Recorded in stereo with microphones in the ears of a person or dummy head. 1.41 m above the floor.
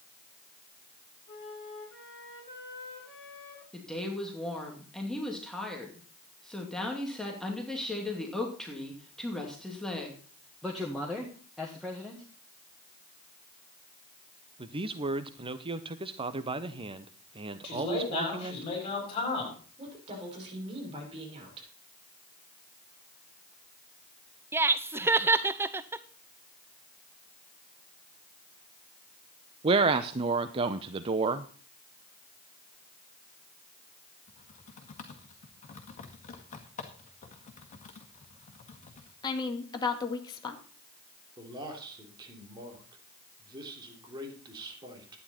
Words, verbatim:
The day was warm, and he was tired, so down he sat under the shade of the oak tree to rest his leg. "But your mother?" asked the president. With these words, Pinocchio took his father by the hand, and she's always late now. She's late now, Tom. What the devil does he mean by being out? Yes! "Where?" asked Nora, going to the door. I mean, about the weak spot. Alas, said King Mark, this is a great despite.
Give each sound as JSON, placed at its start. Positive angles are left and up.
{"t": 1.3, "sound": "a flute", "side_deg": 20, "distance_m": 8.5}
{"t": 3.7, "sound": "a woman speaking", "side_deg": 5, "distance_m": 2.5}
{"t": 10.6, "sound": "a man speaking", "side_deg": 0, "distance_m": 1.6}
{"t": 14.6, "sound": "a man speaking", "side_deg": -30, "distance_m": 0.7}
{"t": 17.6, "sound": "a man speaking", "side_deg": 35, "distance_m": 7.5}
{"t": 19.8, "sound": "a woman speaking", "side_deg": -30, "distance_m": 6.0}
{"t": 24.5, "sound": "laughter", "side_deg": -20, "distance_m": 0.6}
{"t": 29.6, "sound": "a woman speaking", "side_deg": -30, "distance_m": 0.6}
{"t": 34.3, "sound": "typing on a keyboard", "side_deg": 40, "distance_m": 1.5}
{"t": 39.2, "sound": "a woman speaking", "side_deg": 25, "distance_m": 1.9}
{"t": 41.4, "sound": "a man speaking", "side_deg": -20, "distance_m": 3.0}